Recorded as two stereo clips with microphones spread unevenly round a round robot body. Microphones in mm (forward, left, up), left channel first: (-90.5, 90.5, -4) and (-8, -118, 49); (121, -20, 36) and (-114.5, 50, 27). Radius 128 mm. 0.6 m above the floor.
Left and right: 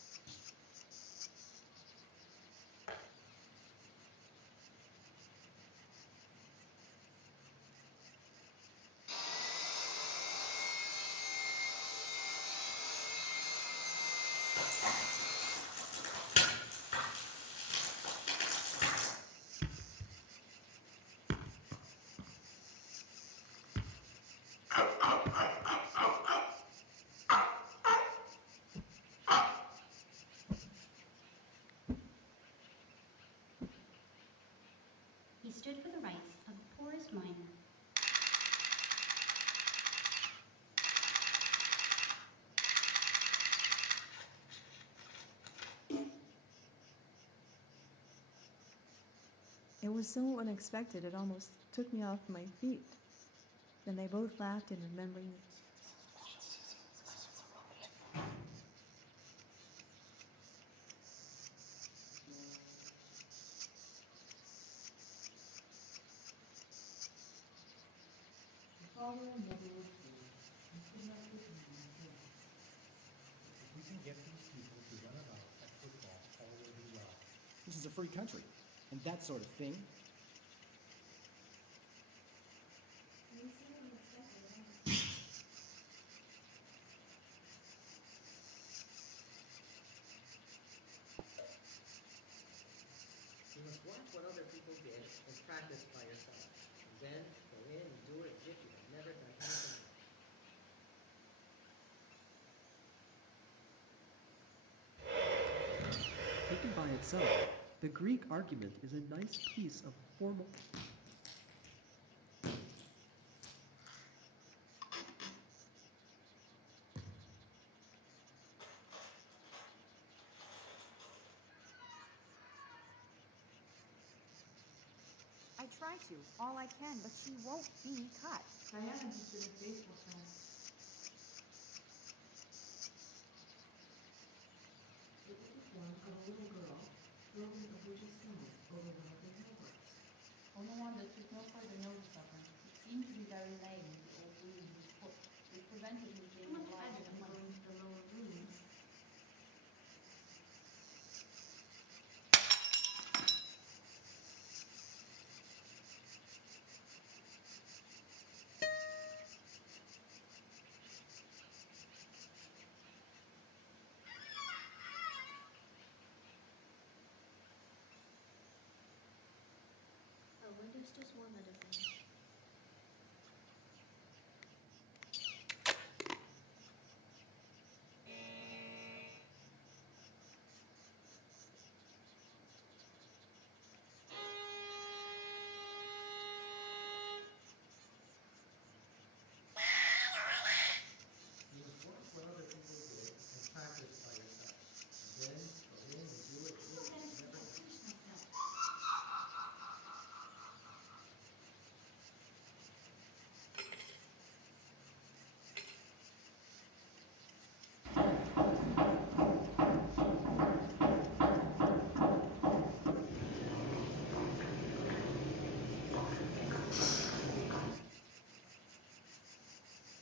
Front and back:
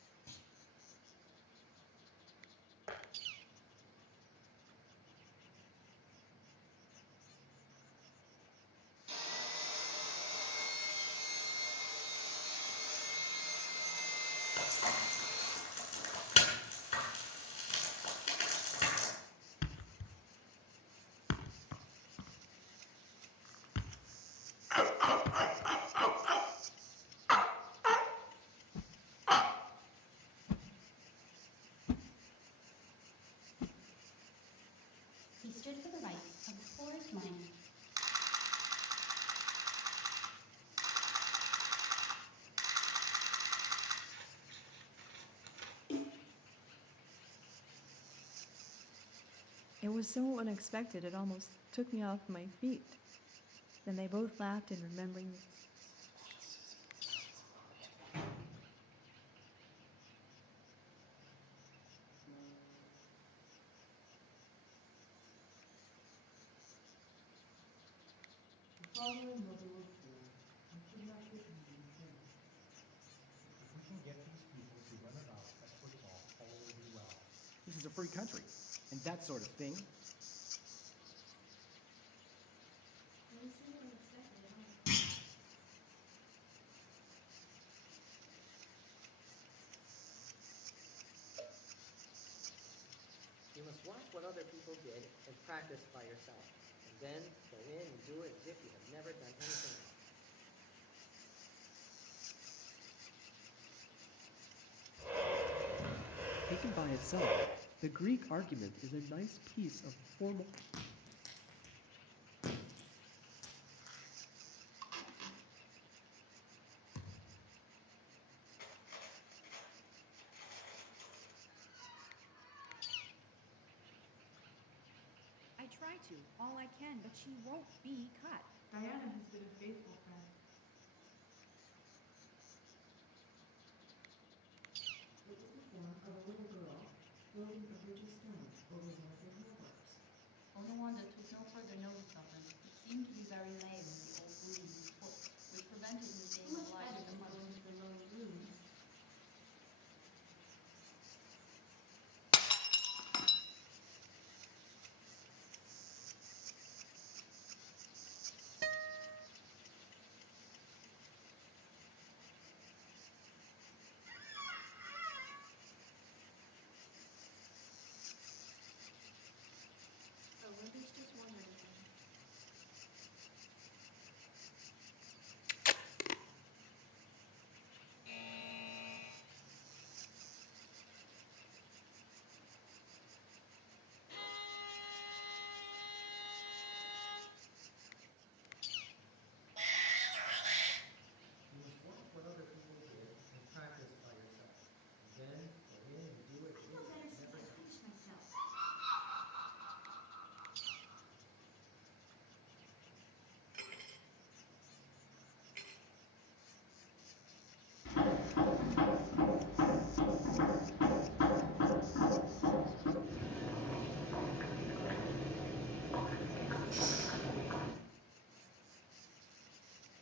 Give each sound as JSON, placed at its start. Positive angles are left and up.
{"t": 0.3, "sound": "a clunk", "azimuth_deg": 65, "distance_m": 3.0}
{"t": 2.9, "sound": "tapping", "azimuth_deg": 85, "distance_m": 8.0}
{"t": 9.1, "sound": "sawing", "azimuth_deg": 95, "distance_m": 9.5}
{"t": 14.6, "sound": "frying", "azimuth_deg": 50, "distance_m": 9.0}
{"t": 19.6, "sound": "a thud", "azimuth_deg": -25, "distance_m": 1.1}
{"t": 24.7, "sound": "a dog barking", "azimuth_deg": 75, "distance_m": 2.5}
{"t": 28.8, "sound": "a whoosh", "azimuth_deg": 10, "distance_m": 0.5}
{"t": 35.4, "sound": "a woman speaking", "azimuth_deg": -90, "distance_m": 3.5}
{"t": 38.0, "sound": "a camera shutter", "azimuth_deg": -120, "distance_m": 1.3}
{"t": 44.1, "sound": "scissors", "azimuth_deg": 125, "distance_m": 2.0}
{"t": 45.9, "sound": "a snare drum", "azimuth_deg": 55, "distance_m": 10.0}
{"t": 49.8, "sound": "a woman speaking", "azimuth_deg": 85, "distance_m": 0.6}
{"t": 55.5, "sound": "whispering", "azimuth_deg": -140, "distance_m": 4.5}
{"t": 58.0, "sound": "a door slam", "azimuth_deg": 80, "distance_m": 9.5}
{"t": 62.3, "sound": "a piano", "azimuth_deg": 55, "distance_m": 9.5}
{"t": 68.8, "sound": "a woman speaking", "azimuth_deg": 65, "distance_m": 7.0}
{"t": 73.6, "sound": "a man speaking", "azimuth_deg": -120, "distance_m": 3.5}
{"t": 77.7, "sound": "a man speaking", "azimuth_deg": -130, "distance_m": 1.0}
{"t": 83.3, "sound": "a woman speaking", "azimuth_deg": 50, "distance_m": 9.0}
{"t": 84.9, "sound": "a clunk", "azimuth_deg": 5, "distance_m": 3.0}
{"t": 91.4, "sound": "a cowbell", "azimuth_deg": 95, "distance_m": 1.2}
{"t": 93.5, "sound": "a man speaking", "azimuth_deg": 80, "distance_m": 2.0}
{"t": 99.4, "sound": "breathing", "azimuth_deg": -170, "distance_m": 4.0}
{"t": 105.0, "sound": "breathing", "azimuth_deg": -115, "distance_m": 2.0}
{"t": 106.5, "sound": "a man speaking", "azimuth_deg": -45, "distance_m": 0.8}
{"t": 110.5, "sound": "chewing", "azimuth_deg": 60, "distance_m": 8.0}
{"t": 114.8, "sound": "tape being pulled", "azimuth_deg": 140, "distance_m": 1.9}
{"t": 117.0, "sound": "a thud", "azimuth_deg": 0, "distance_m": 3.5}
{"t": 118.6, "sound": "cutlery clinking", "azimuth_deg": 35, "distance_m": 4.0}
{"t": 121.4, "sound": "a squeak", "azimuth_deg": 55, "distance_m": 5.5}
{"t": 125.6, "sound": "a woman speaking", "azimuth_deg": -155, "distance_m": 1.0}
{"t": 128.7, "sound": "a woman speaking", "azimuth_deg": 30, "distance_m": 5.0}
{"t": 135.2, "sound": "a woman speaking", "azimuth_deg": 95, "distance_m": 9.5}
{"t": 140.6, "sound": "a woman speaking", "azimuth_deg": 15, "distance_m": 3.5}
{"t": 146.4, "sound": "a woman speaking", "azimuth_deg": 90, "distance_m": 6.0}
{"t": 152.3, "sound": "breaking glass", "azimuth_deg": -85, "distance_m": 0.8}
{"t": 158.6, "sound": "a guitar", "azimuth_deg": 170, "distance_m": 0.6}
{"t": 164.1, "sound": "a squeak", "azimuth_deg": 80, "distance_m": 0.8}
{"t": 170.4, "sound": "a woman speaking", "azimuth_deg": 130, "distance_m": 2.0}
{"t": 175.5, "sound": "tape being pulled", "azimuth_deg": 30, "distance_m": 0.6}
{"t": 178.1, "sound": "a buzzer", "azimuth_deg": 10, "distance_m": 2.5}
{"t": 184.1, "sound": "a violin", "azimuth_deg": -70, "distance_m": 5.0}
{"t": 189.6, "sound": "a shout", "azimuth_deg": -165, "distance_m": 1.0}
{"t": 191.5, "sound": "a man speaking", "azimuth_deg": 125, "distance_m": 3.0}
{"t": 196.5, "sound": "a woman speaking", "azimuth_deg": 65, "distance_m": 7.5}
{"t": 198.3, "sound": "a scream", "azimuth_deg": 75, "distance_m": 9.5}
{"t": 203.5, "sound": "cutlery clinking", "azimuth_deg": -135, "distance_m": 2.5}
{"t": 207.8, "sound": "hammering", "azimuth_deg": -60, "distance_m": 5.0}
{"t": 213.0, "sound": "boiling", "azimuth_deg": 65, "distance_m": 7.5}
{"t": 216.7, "sound": "breathing", "azimuth_deg": 100, "distance_m": 7.5}